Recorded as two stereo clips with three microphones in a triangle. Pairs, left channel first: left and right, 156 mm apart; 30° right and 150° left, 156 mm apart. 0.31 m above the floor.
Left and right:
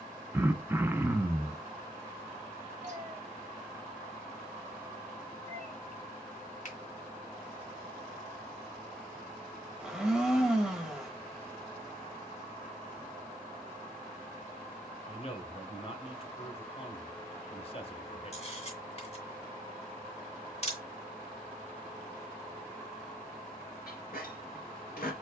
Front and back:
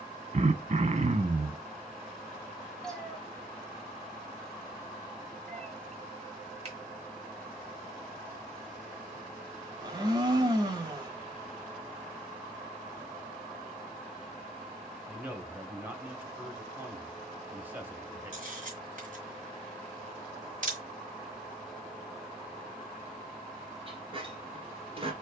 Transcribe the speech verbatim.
No, I do not need to urge upon you the necessity for haste.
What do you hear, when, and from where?
0.3 s throat clearing: 165° right, 0.5 m
2.8 s a cat meowing: 115° right, 1.2 m
6.7 s a finger snap: 110° left, 2.0 m
9.8 s a blender: 170° right, 1.1 m
15.1 s a man speaking: 80° left, 1.1 m
18.3 s a camera shutter: 130° left, 2 m
23.9 s a squeak: 100° left, 1.4 m